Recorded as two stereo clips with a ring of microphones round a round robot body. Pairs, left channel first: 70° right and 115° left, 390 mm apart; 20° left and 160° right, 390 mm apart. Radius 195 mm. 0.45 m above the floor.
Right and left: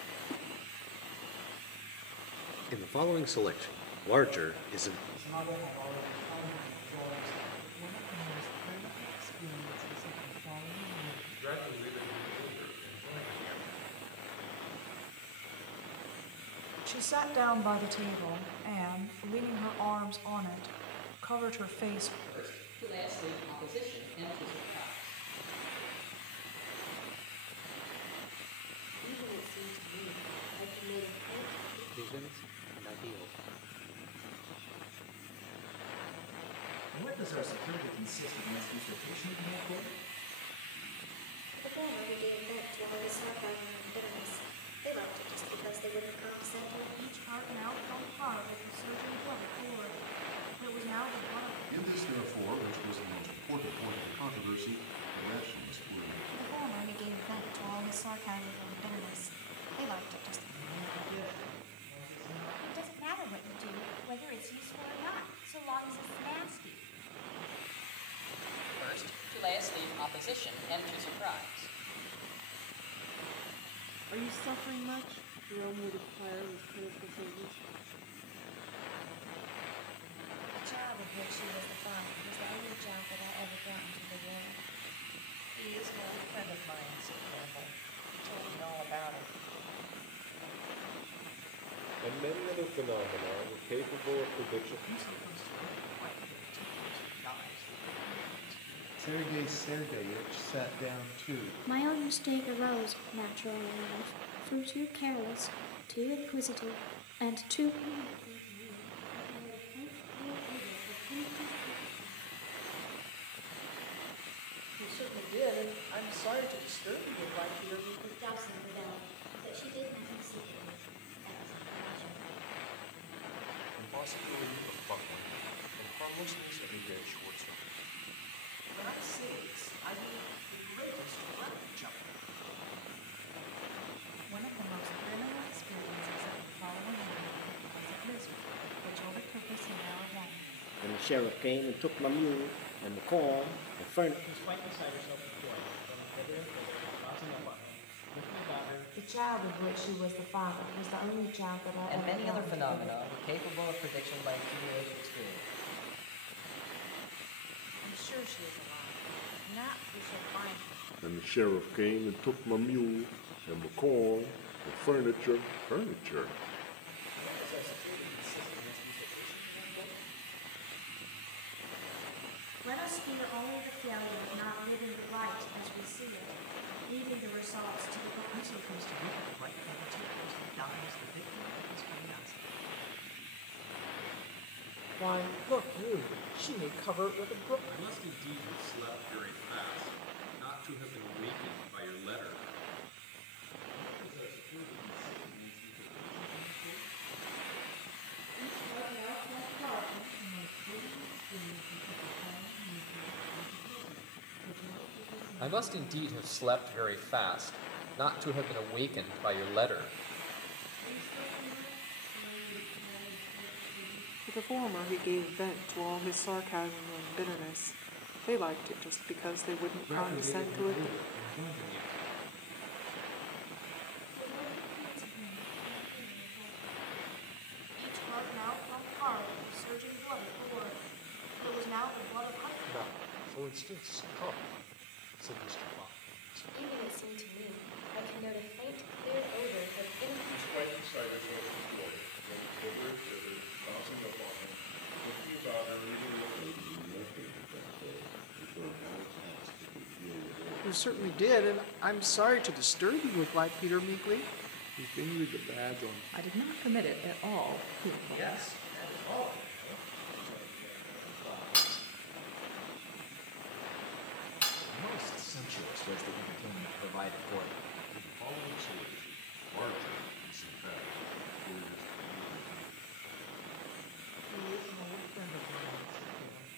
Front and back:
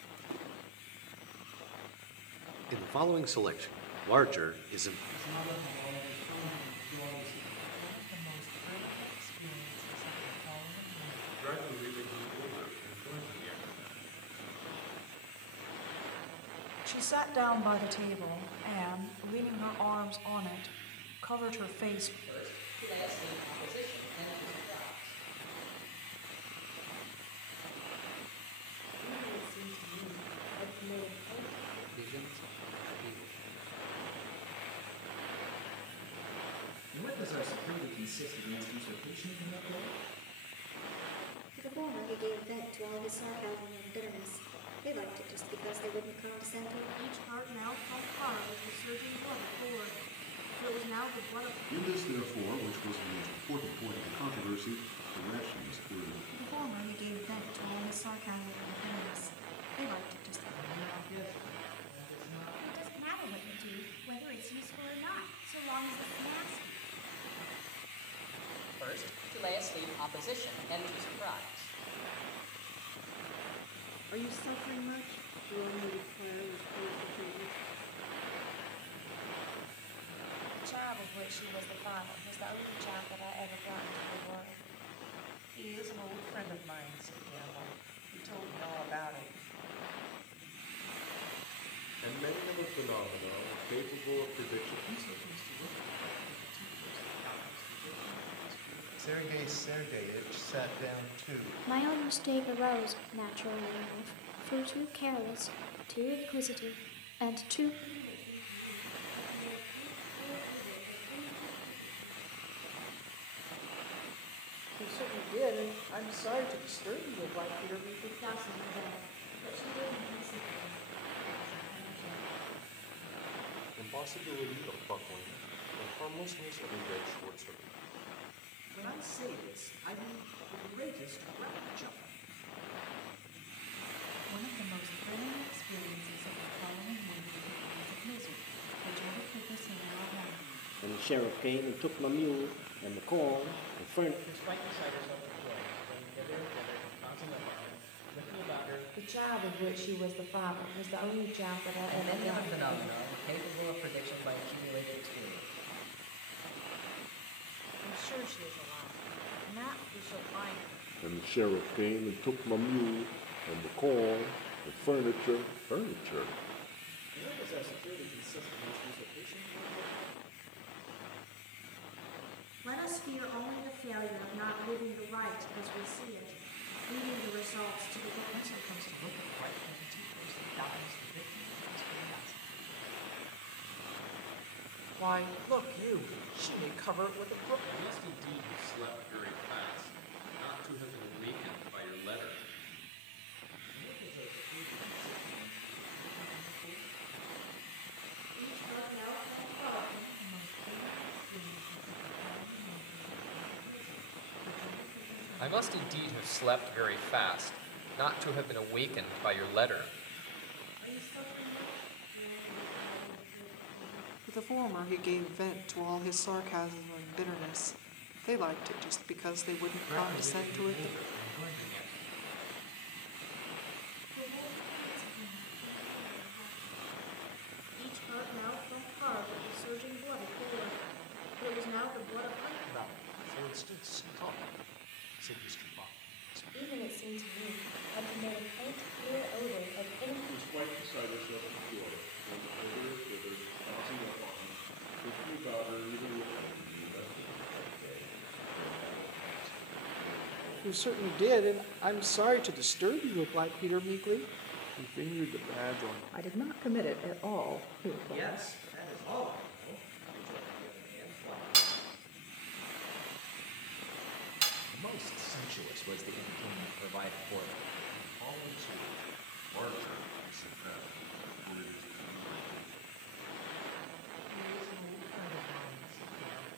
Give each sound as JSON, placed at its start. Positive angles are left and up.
{"t": 0.2, "sound": "a splash", "azimuth_deg": -140, "distance_m": 6.0}
{"t": 2.7, "sound": "a man speaking", "azimuth_deg": -125, "distance_m": 1.1}
{"t": 5.1, "sound": "a man speaking", "azimuth_deg": 140, "distance_m": 5.0}
{"t": 7.8, "sound": "a woman speaking", "azimuth_deg": -165, "distance_m": 3.0}
{"t": 11.4, "sound": "a man speaking", "azimuth_deg": -65, "distance_m": 8.0}
{"t": 16.9, "sound": "a woman speaking", "azimuth_deg": 155, "distance_m": 2.0}
{"t": 22.3, "sound": "a man speaking", "azimuth_deg": 180, "distance_m": 10.0}
{"t": 29.0, "sound": "a woman speaking", "azimuth_deg": -30, "distance_m": 1.6}
{"t": 31.9, "sound": "a man speaking", "azimuth_deg": -150, "distance_m": 1.5}
{"t": 36.9, "sound": "a man speaking", "azimuth_deg": -95, "distance_m": 5.0}
{"t": 41.6, "sound": "a woman speaking", "azimuth_deg": 130, "distance_m": 7.0}
{"t": 47.0, "sound": "a woman speaking", "azimuth_deg": 155, "distance_m": 4.0}
{"t": 51.7, "sound": "a man speaking", "azimuth_deg": 130, "distance_m": 3.0}
{"t": 56.3, "sound": "a woman speaking", "azimuth_deg": 135, "distance_m": 3.0}
{"t": 60.5, "sound": "a man speaking", "azimuth_deg": 165, "distance_m": 9.5}
{"t": 62.6, "sound": "a woman speaking", "azimuth_deg": -95, "distance_m": 3.0}
{"t": 68.8, "sound": "a man speaking", "azimuth_deg": -60, "distance_m": 3.0}
{"t": 74.1, "sound": "a woman speaking", "azimuth_deg": 70, "distance_m": 1.0}
{"t": 80.5, "sound": "a woman speaking", "azimuth_deg": 180, "distance_m": 2.5}
{"t": 85.5, "sound": "a woman speaking", "azimuth_deg": 110, "distance_m": 3.0}
{"t": 92.0, "sound": "a man speaking", "azimuth_deg": 55, "distance_m": 1.4}
{"t": 94.9, "sound": "a man speaking", "azimuth_deg": -90, "distance_m": 4.5}
{"t": 99.0, "sound": "a man speaking", "azimuth_deg": -145, "distance_m": 2.5}
{"t": 101.7, "sound": "a woman speaking", "azimuth_deg": -15, "distance_m": 1.2}
{"t": 107.8, "sound": "a woman speaking", "azimuth_deg": -165, "distance_m": 5.0}
{"t": 114.8, "sound": "a man speaking", "azimuth_deg": 115, "distance_m": 1.9}
{"t": 118.2, "sound": "a woman speaking", "azimuth_deg": 115, "distance_m": 4.0}
{"t": 123.8, "sound": "a man speaking", "azimuth_deg": -55, "distance_m": 1.9}
{"t": 128.8, "sound": "a man speaking", "azimuth_deg": 130, "distance_m": 5.5}
{"t": 134.3, "sound": "a woman speaking", "azimuth_deg": 130, "distance_m": 3.0}
{"t": 140.8, "sound": "a man speaking", "azimuth_deg": -30, "distance_m": 1.0}
{"t": 144.2, "sound": "a man speaking", "azimuth_deg": -105, "distance_m": 2.5}
{"t": 149.0, "sound": "a woman speaking", "azimuth_deg": -105, "distance_m": 2.0}
{"t": 151.9, "sound": "a man speaking", "azimuth_deg": -100, "distance_m": 3.0}
{"t": 157.8, "sound": "a woman speaking", "azimuth_deg": -70, "distance_m": 2.0}
{"t": 161.0, "sound": "a man speaking", "azimuth_deg": -45, "distance_m": 0.9}
{"t": 167.2, "sound": "a man speaking", "azimuth_deg": -75, "distance_m": 9.0}
{"t": 172.6, "sound": "a woman speaking", "azimuth_deg": 145, "distance_m": 6.0}
{"t": 178.3, "sound": "a man speaking", "azimuth_deg": 165, "distance_m": 3.5}
{"t": 185.0, "sound": "a woman speaking", "azimuth_deg": -140, "distance_m": 1.9}
{"t": 187.7, "sound": "a man speaking", "azimuth_deg": 170, "distance_m": 5.0}
{"t": 193.7, "sound": "a man speaking", "azimuth_deg": -110, "distance_m": 7.0}
{"t": 198.4, "sound": "a woman speaking", "azimuth_deg": -175, "distance_m": 6.0}
{"t": 199.9, "sound": "a woman speaking", "azimuth_deg": -120, "distance_m": 3.5}
{"t": 205.4, "sound": "a man speaking", "azimuth_deg": -165, "distance_m": 1.7}
{"t": 210.8, "sound": "a woman speaking", "azimuth_deg": 170, "distance_m": 8.5}
{"t": 214.3, "sound": "a woman speaking", "azimuth_deg": 15, "distance_m": 0.9}
{"t": 219.9, "sound": "a man speaking", "azimuth_deg": -175, "distance_m": 4.0}
{"t": 224.2, "sound": "a woman speaking", "azimuth_deg": -110, "distance_m": 5.5}
{"t": 227.8, "sound": "a woman speaking", "azimuth_deg": 90, "distance_m": 2.0}
{"t": 232.7, "sound": "a man speaking", "azimuth_deg": -160, "distance_m": 1.8}
{"t": 236.5, "sound": "a woman speaking", "azimuth_deg": -50, "distance_m": 3.0}
{"t": 240.3, "sound": "a man speaking", "azimuth_deg": -80, "distance_m": 7.5}
{"t": 246.3, "sound": "a man speaking", "azimuth_deg": -175, "distance_m": 7.0}
{"t": 250.6, "sound": "a man speaking", "azimuth_deg": -90, "distance_m": 0.9}
{"t": 254.8, "sound": "a man speaking", "azimuth_deg": 130, "distance_m": 0.8}
{"t": 256.1, "sound": "a woman speaking", "azimuth_deg": 105, "distance_m": 1.1}
{"t": 258.1, "sound": "a man speaking", "azimuth_deg": -95, "distance_m": 7.0}
{"t": 261.5, "sound": "hammering", "azimuth_deg": -155, "distance_m": 4.0}
{"t": 264.7, "sound": "a man speaking", "azimuth_deg": -110, "distance_m": 2.0}
{"t": 267.9, "sound": "a man speaking", "azimuth_deg": -110, "distance_m": 3.5}
{"t": 274.3, "sound": "a woman speaking", "azimuth_deg": -120, "distance_m": 2.0}